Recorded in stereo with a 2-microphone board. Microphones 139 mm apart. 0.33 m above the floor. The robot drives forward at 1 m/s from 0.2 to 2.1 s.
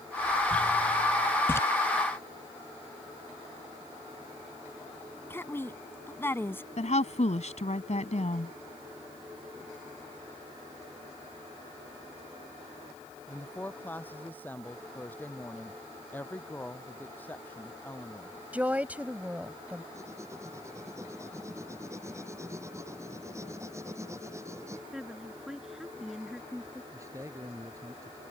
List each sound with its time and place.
1.5 s a splash: 20° left (ahead or behind)
5.3 s a woman speaking: 15° left (ahead or behind)
6.8 s a woman speaking: 55° left (ahead or behind)
13.3 s a woman speaking: 15° left (ahead or behind)
18.5 s a woman speaking: 10° right (ahead or behind)
19.9 s writing: 20° right (ahead or behind)
24.9 s a woman speaking: 5° right (ahead or behind)
26.9 s a man speaking: 25° right (ahead or behind)